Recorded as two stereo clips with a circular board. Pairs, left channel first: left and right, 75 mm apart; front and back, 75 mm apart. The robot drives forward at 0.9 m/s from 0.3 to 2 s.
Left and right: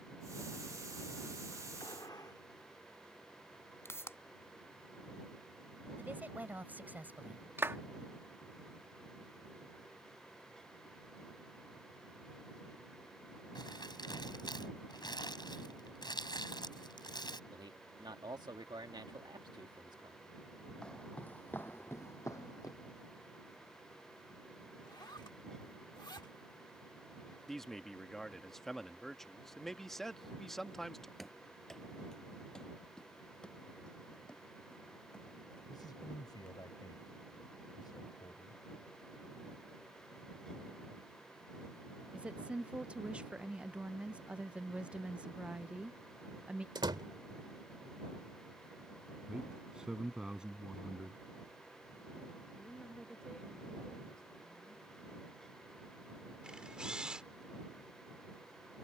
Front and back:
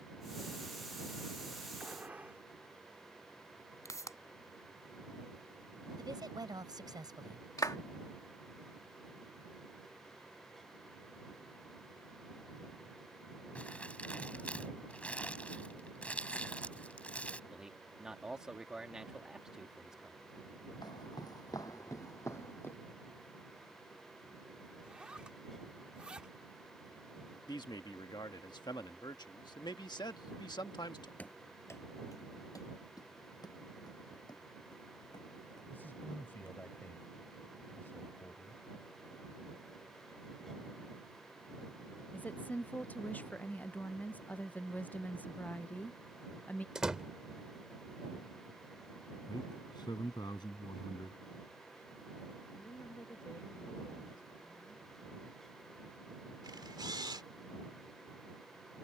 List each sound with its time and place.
1.8 s a gunshot: 105° left; by 2.4 s 115° left
3.9 s a pop: 40° left
6.0 s a woman speaking: 155° right
7.6 s a clap: 35° right
13.6 s crumpling: 75° left
17.5 s a man speaking: 100° right
20.8 s footsteps: 10° left; by 22.8 s 60° left
24.8 s a zipper: 105° left
27.5 s a man speaking: 5° left
31.2 s running footsteps: 5° left; by 36.5 s 15° left
35.7 s a man speaking: 65° left
42.1 s a woman speaking: 35° right
46.8 s a door slam: 100° right
49.3 s a man speaking: 10° right
52.5 s a woman speaking: 15° left
56.4 s a camera shutter: 170° right